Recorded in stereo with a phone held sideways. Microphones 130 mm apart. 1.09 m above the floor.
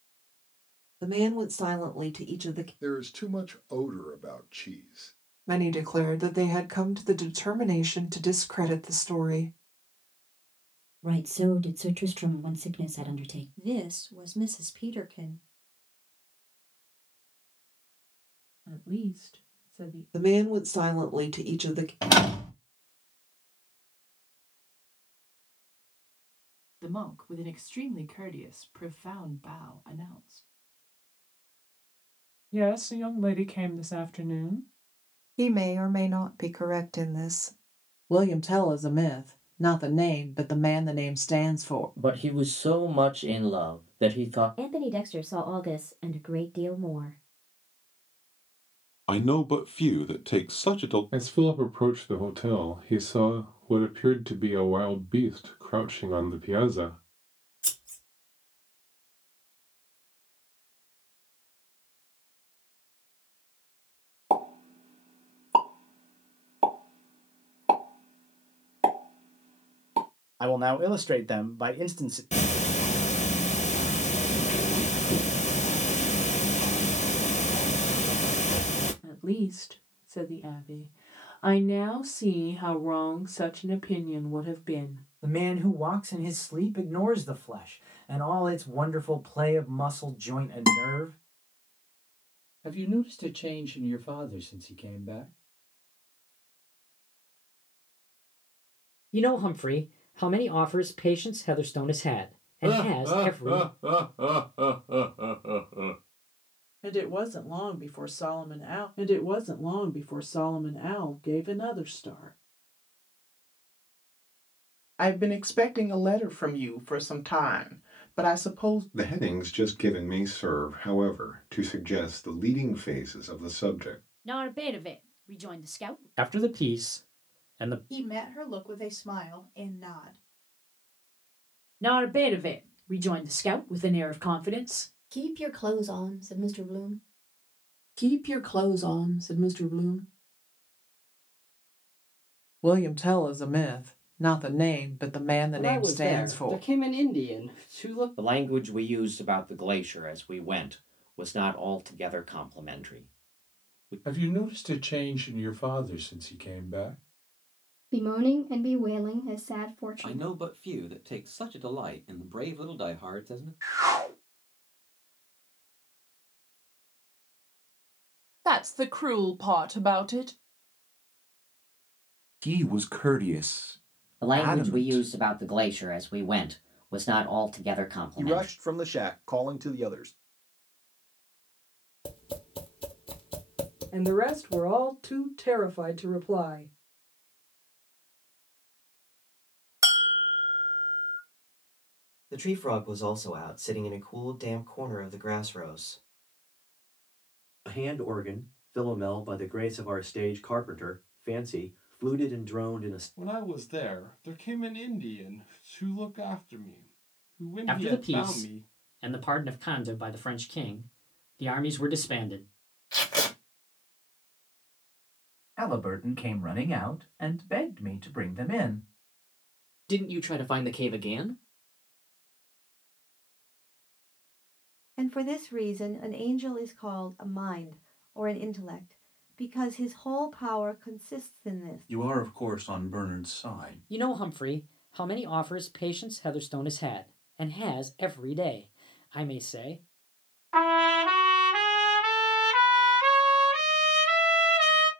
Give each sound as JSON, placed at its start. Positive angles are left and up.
{"t": 1.0, "sound": "a woman speaking", "side_deg": -40, "distance_m": 0.9}
{"t": 2.8, "sound": "a man speaking", "side_deg": 0, "distance_m": 0.9}
{"t": 5.5, "sound": "a woman speaking", "side_deg": -25, "distance_m": 1.1}
{"t": 11.0, "sound": "a woman speaking", "side_deg": -55, "distance_m": 1.0}
{"t": 13.6, "sound": "a woman speaking", "side_deg": -40, "distance_m": 0.9}
{"t": 18.7, "sound": "a woman speaking", "side_deg": -25, "distance_m": 1.5}
{"t": 20.1, "sound": "a woman speaking", "side_deg": -55, "distance_m": 1.0}
{"t": 22.0, "sound": "a door slam", "side_deg": 30, "distance_m": 2.0}
{"t": 26.8, "sound": "a woman speaking", "side_deg": 0, "distance_m": 2.5}
{"t": 32.5, "sound": "a woman speaking", "side_deg": -5, "distance_m": 1.1}
{"t": 35.4, "sound": "a woman speaking", "side_deg": -25, "distance_m": 0.6}
{"t": 38.1, "sound": "a woman speaking", "side_deg": 25, "distance_m": 0.5}
{"t": 42.0, "sound": "a man speaking", "side_deg": -60, "distance_m": 1.0}
{"t": 44.6, "sound": "a woman speaking", "side_deg": -10, "distance_m": 0.6}
{"t": 49.1, "sound": "a man speaking", "side_deg": 50, "distance_m": 0.5}
{"t": 51.1, "sound": "a man speaking", "side_deg": -45, "distance_m": 0.6}
{"t": 57.6, "sound": "scissors", "side_deg": 35, "distance_m": 1.7}
{"t": 64.3, "sound": "a pop", "side_deg": -55, "distance_m": 1.2}
{"t": 70.4, "sound": "a man speaking", "side_deg": -35, "distance_m": 0.7}
{"t": 72.3, "sound": "ticking", "side_deg": 65, "distance_m": 0.6}
{"t": 79.0, "sound": "a woman speaking", "side_deg": 25, "distance_m": 1.1}
{"t": 85.2, "sound": "a man speaking", "side_deg": -20, "distance_m": 1.5}
{"t": 90.7, "sound": "a guitar", "side_deg": 35, "distance_m": 2.0}
{"t": 92.6, "sound": "a man speaking", "side_deg": 40, "distance_m": 2.0}
{"t": 99.1, "sound": "a man speaking", "side_deg": 85, "distance_m": 0.5}
{"t": 102.6, "sound": "laughter", "side_deg": -40, "distance_m": 0.7}
{"t": 106.8, "sound": "a woman speaking", "side_deg": 25, "distance_m": 1.6}
{"t": 109.0, "sound": "a woman speaking", "side_deg": 40, "distance_m": 0.7}
{"t": 115.0, "sound": "a woman speaking", "side_deg": 10, "distance_m": 1.2}
{"t": 118.9, "sound": "a man speaking", "side_deg": 15, "distance_m": 1.2}
{"t": 124.2, "sound": "a woman speaking", "side_deg": 0, "distance_m": 0.6}
{"t": 126.2, "sound": "a man speaking", "side_deg": -30, "distance_m": 0.7}
{"t": 127.9, "sound": "a woman speaking", "side_deg": 30, "distance_m": 1.8}
{"t": 131.8, "sound": "a woman speaking", "side_deg": -20, "distance_m": 1.2}
{"t": 135.1, "sound": "a woman speaking", "side_deg": -5, "distance_m": 2.0}
{"t": 138.0, "sound": "a woman speaking", "side_deg": 20, "distance_m": 1.8}
{"t": 142.6, "sound": "a woman speaking", "side_deg": 10, "distance_m": 0.8}
{"t": 145.6, "sound": "a man speaking", "side_deg": 45, "distance_m": 0.7}
{"t": 148.2, "sound": "a man speaking", "side_deg": -75, "distance_m": 0.9}
{"t": 154.1, "sound": "a man speaking", "side_deg": 30, "distance_m": 1.6}
{"t": 157.9, "sound": "a woman speaking", "side_deg": -30, "distance_m": 0.7}
{"t": 160.0, "sound": "a man speaking", "side_deg": -50, "distance_m": 0.9}
{"t": 163.6, "sound": "a whoosh", "side_deg": -25, "distance_m": 0.8}
{"t": 168.4, "sound": "a woman speaking", "side_deg": -30, "distance_m": 0.6}
{"t": 172.4, "sound": "a man speaking", "side_deg": -15, "distance_m": 0.5}
{"t": 174.2, "sound": "a man speaking", "side_deg": -35, "distance_m": 1.3}
{"t": 178.2, "sound": "a man speaking", "side_deg": -25, "distance_m": 0.6}
{"t": 182.1, "sound": "tapping", "side_deg": 45, "distance_m": 0.7}
{"t": 183.9, "sound": "a woman speaking", "side_deg": -20, "distance_m": 1.4}
{"t": 189.8, "sound": "a bell", "side_deg": -25, "distance_m": 0.7}
{"t": 192.3, "sound": "a man speaking", "side_deg": 30, "distance_m": 1.9}
{"t": 197.7, "sound": "a man speaking", "side_deg": 10, "distance_m": 1.9}
{"t": 203.2, "sound": "a man speaking", "side_deg": 65, "distance_m": 1.0}
{"t": 207.7, "sound": "a man speaking", "side_deg": 45, "distance_m": 1.7}
{"t": 212.9, "sound": "tape being pulled", "side_deg": 30, "distance_m": 1.6}
{"t": 215.6, "sound": "a man speaking", "side_deg": 10, "distance_m": 2.0}
{"t": 219.9, "sound": "a man speaking", "side_deg": 35, "distance_m": 1.3}
{"t": 225.0, "sound": "a woman speaking", "side_deg": 10, "distance_m": 1.2}
{"t": 231.9, "sound": "a man speaking", "side_deg": 35, "distance_m": 1.7}
{"t": 233.9, "sound": "a man speaking", "side_deg": 40, "distance_m": 0.6}
{"t": 240.5, "sound": "a trumpet", "side_deg": -5, "distance_m": 2.0}